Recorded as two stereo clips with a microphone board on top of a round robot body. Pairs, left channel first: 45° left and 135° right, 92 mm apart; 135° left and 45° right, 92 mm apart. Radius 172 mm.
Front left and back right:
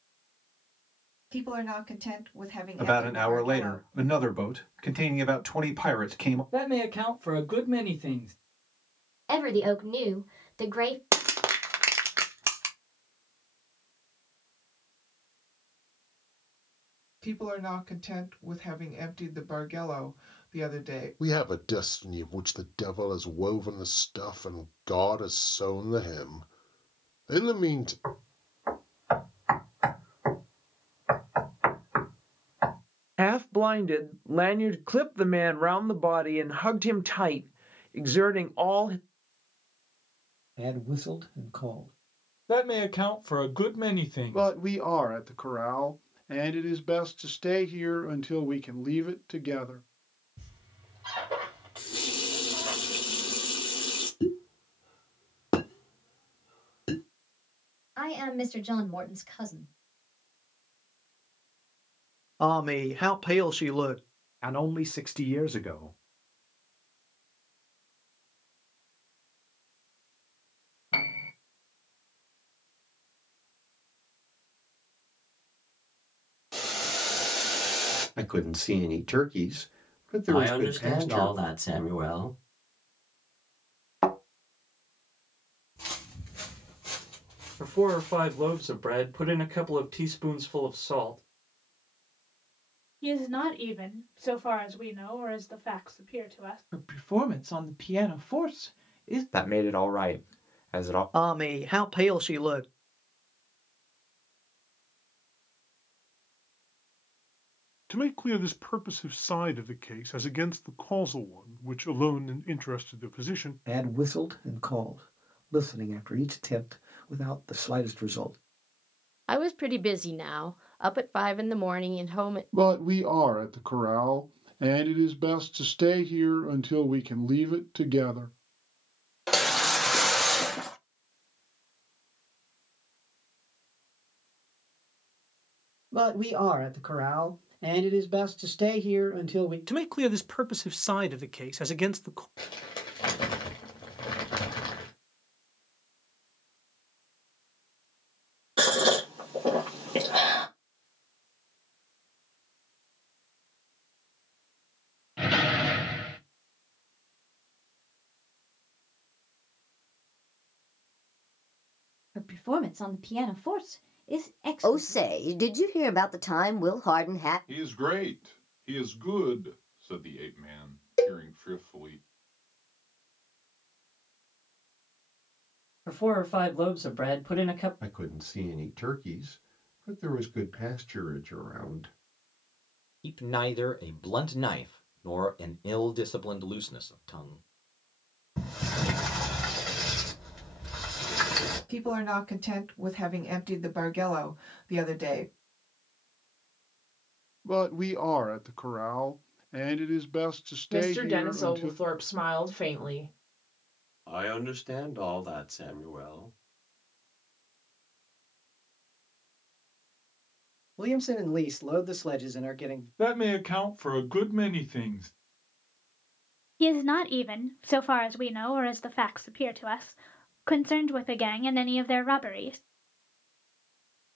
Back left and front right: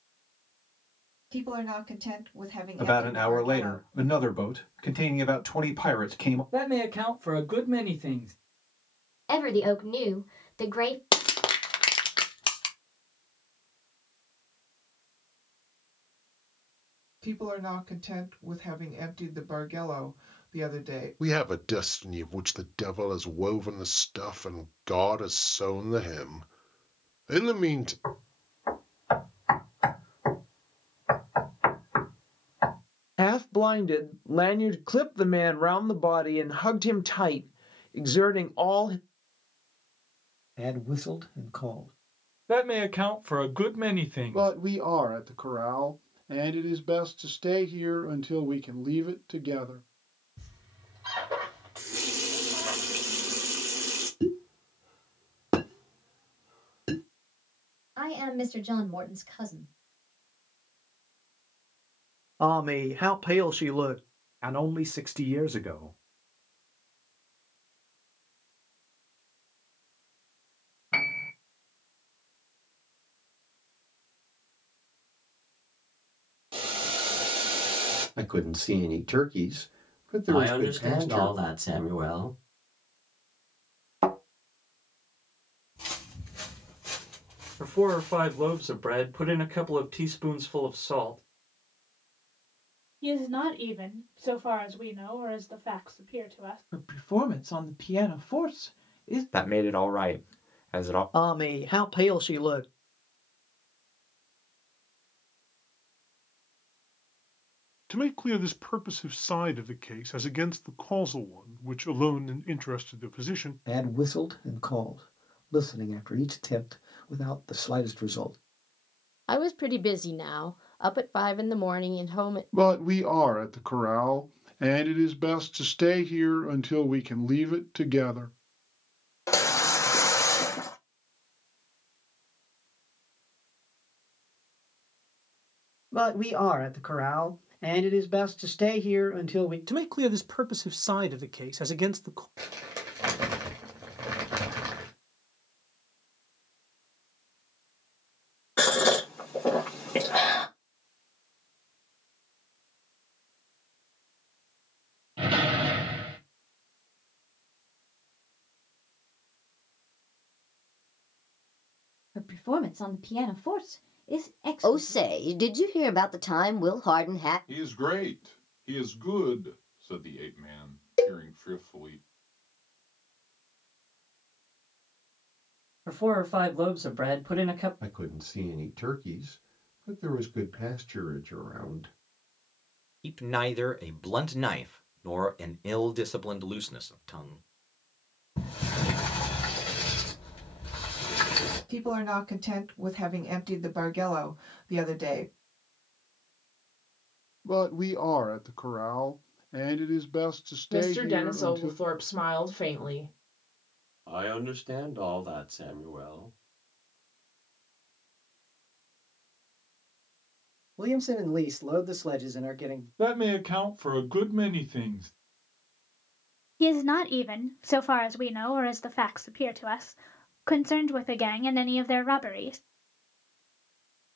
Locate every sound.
1.3 s a woman speaking: 60° right, 1.9 m
2.8 s a man speaking: 145° left, 1.5 m
6.5 s a man speaking: 70° right, 1.2 m
9.3 s a woman speaking: 170° left, 1.5 m
11.1 s crushing: 165° left, 0.5 m
17.2 s a woman speaking: 50° right, 2 m
21.2 s a man speaking: 40° left, 0.6 m
28.0 s knocking: 165° left, 1.3 m
33.2 s a woman speaking: 160° left, 0.6 m
40.6 s a man speaking: 145° right, 0.9 m
42.5 s a man speaking: 25° left, 0.8 m
44.3 s a man speaking: 35° right, 0.6 m
50.4 s a squeak: 85° right, 1.1 m
51.8 s a running tap: 15° left, 0.6 m
54.2 s a pop: straight ahead, 0.7 m
58.0 s a woman speaking: 35° right, 2 m
62.4 s a man speaking: 45° right, 0.7 m
64.4 s a man speaking: 20° right, 0.7 m
70.9 s a piano: 55° left, 0.7 m
76.5 s boiling: 45° right, 1.0 m
78.2 s a man speaking: 55° right, 1.5 m
80.3 s a man speaking: 20° right, 2 m
84.0 s a thud: 45° right, 0.6 m
85.8 s footsteps: 110° left, 1.3 m; by 88.6 s 50° right, 1.3 m
87.6 s a man speaking: 90° right, 1.2 m
93.0 s a woman speaking: 40° right, 1.8 m
96.7 s a woman speaking: 135° left, 0.8 m
99.3 s a man speaking: 85° left, 0.9 m
101.1 s a man speaking: 145° left, 0.6 m
107.9 s a man speaking: 80° left, 0.6 m
113.7 s a man speaking: 165° left, 0.9 m
119.3 s a woman speaking: 150° left, 0.5 m
122.5 s a man speaking: 130° right, 0.6 m
129.3 s a whoosh: 135° left, 0.6 m
135.9 s a man speaking: 150° right, 1.0 m
139.7 s a man speaking: 55° right, 0.5 m
142.4 s crumpling: 5° left, 0.8 m
148.6 s a gasp: 160° right, 0.5 m
155.2 s a door slam: 50° right, 1.3 m
162.2 s a woman speaking: 135° left, 0.8 m
164.6 s a woman speaking: 100° left, 0.5 m
167.5 s a man speaking: 155° left, 1.3 m
171.0 s a cowbell: 100° left, 0.8 m
175.9 s a man speaking: 20° right, 1.5 m
177.8 s a man speaking: 55° right, 2.5 m
183.0 s a man speaking: 45° left, 0.7 m
188.4 s a sliding door: 135° left, 1.3 m
191.7 s a woman speaking: 70° right, 1.6 m
197.4 s a man speaking: 125° left, 0.6 m
200.7 s a woman speaking: 125° left, 1.1 m
204.1 s a man speaking: 50° right, 1.4 m
210.8 s a man speaking: 40° right, 1.0 m
213.0 s a man speaking: 30° right, 1.1 m
216.6 s a woman speaking: 100° left, 0.6 m